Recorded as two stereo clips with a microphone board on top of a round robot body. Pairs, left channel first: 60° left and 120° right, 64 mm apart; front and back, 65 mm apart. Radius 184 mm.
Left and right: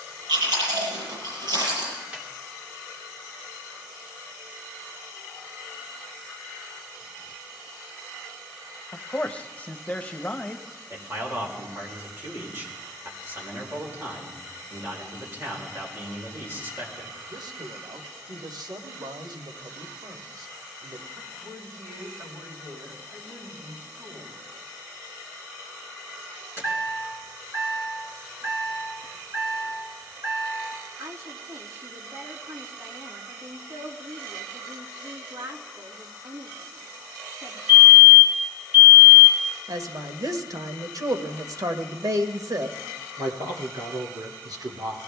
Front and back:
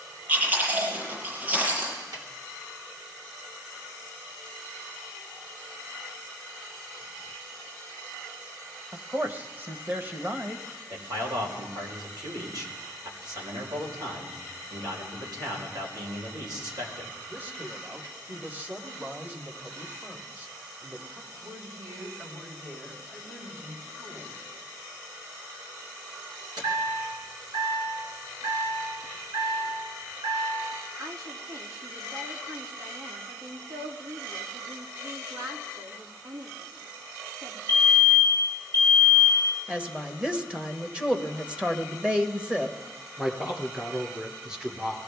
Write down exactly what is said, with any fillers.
Of course, since there she rides. They filed off in parties of two each, packed some interval of time, and got into the town without being in the least suspected. This came about through the subtle rise in the public funds. And the quick word here, a word there, had turned into gold. I should think she would better punish Diana for being so greedy as to do three glassfuls of anything, said As by this time the children had started to bathe and sip. My father got over it, Mister Bach.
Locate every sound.
0.3 s chewing: 115° right, 9 m
2.1 s a snare drum: 165° left, 3.5 m
8.9 s a man speaking: 125° left, 1.4 m
10.9 s a man speaking: 175° right, 4 m
17.3 s a man speaking: 110° right, 1.7 m
21.3 s a woman speaking: 150° right, 4 m
26.6 s a chime: 170° right, 3.5 m
31.0 s a woman speaking: 160° right, 2.5 m
37.7 s a fire alarm: 175° left, 3.5 m
39.7 s a woman speaking: 105° right, 1.5 m
43.2 s a man speaking: 105° right, 2.5 m